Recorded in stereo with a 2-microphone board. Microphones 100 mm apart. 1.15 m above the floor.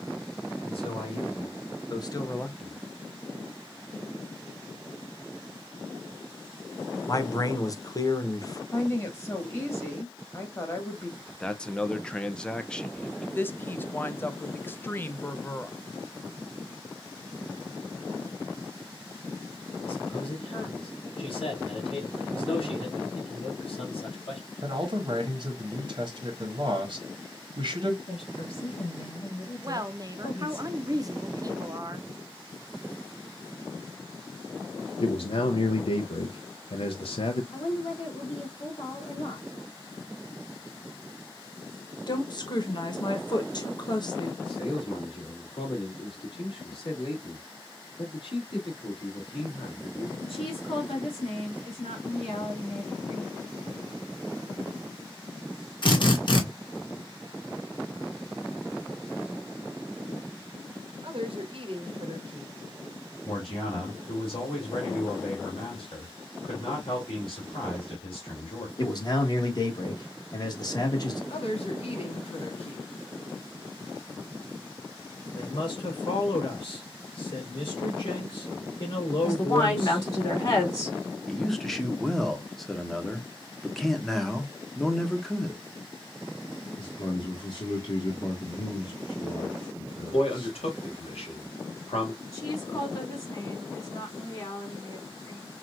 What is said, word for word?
And so I yielded, though still reluctant. My brain was clear and... Finding it so easy, I thought I would be... That's another transaction. This piece winds up with extreme bravura. Suppose it does, she said meditatively, as though she had been thinking over some such question. Had all the writings of the New Testament been lost, we should have... Well, neighbor, how unreasonable people are. It was now nearly daybreak, and as the Sabbath... I wonder whether it will be a full ball or not. Don't scrutinize my foot too closely. The sales manager of a prominent institution said lately that the chief difficulty that he had with cheese called by this name is not in reality made of cream. Others are eating for their keep. Morgiana, who was always ready to obey her master, could not help being surprised at his strange order. It was now nearly daybreak, and as the savages... Others are eating for their keep. They must have followed us, said Mister Jenks in a low voice. As the wine mounted to their heads. He used to shoot well, said another, but can't now, nor never could. His guns were facilitated by the wounds which arrived. The boy undertook the commission from... Cheese called by this name is not in reality made.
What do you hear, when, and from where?
0.6 s a man speaking: 65° left (ahead or behind), 1.9 m; by 2.8 s 15° right (ahead or behind), 0.6 m
7.1 s a man speaking: 35° left (ahead or behind), 0.8 m
8.7 s a woman speaking: 25° left (ahead or behind), 1.7 m
11.3 s a man speaking: 10° left (ahead or behind), 0.6 m
13.3 s a woman speaking: 20° left (ahead or behind), 0.5 m
19.9 s a man speaking: 65° left (ahead or behind), 3.5 m
24.6 s a man speaking: 50° right (ahead or behind), 1.2 m
28.1 s a woman speaking: 65° left (ahead or behind), 1.1 m
29.6 s a woman speaking: 40° right (ahead or behind), 0.7 m
35.0 s a man speaking: 65° left (ahead or behind), 0.6 m
37.5 s a woman speaking: 60° left (ahead or behind), 2 m
42.1 s a woman speaking: 45° left (ahead or behind), 0.9 m
44.4 s a man speaking: 55° left (ahead or behind), 1.9 m
50.2 s a woman speaking: 65° left (ahead or behind), 2 m
55.8 s a drill: 50° left (ahead or behind), 1.4 m
61.0 s a woman speaking: 65° right (ahead or behind), 1.1 m
63.2 s a man speaking: 65° left (ahead or behind), 2.5 m
68.8 s a man speaking: 40° left (ahead or behind), 1.4 m
71.3 s a woman speaking: 75° left (ahead or behind), 1.5 m
75.3 s a man speaking: 50° left (ahead or behind), 3.5 m
79.2 s a woman speaking: 45° left (ahead or behind), 3 m
81.3 s a man speaking: centre (ahead or behind), 1.0 m
86.8 s a man speaking: 45° left (ahead or behind), 1.6 m
90.1 s a man speaking: 80° left, 1.7 m
92.2 s a woman speaking: 40° left (ahead or behind), 3 m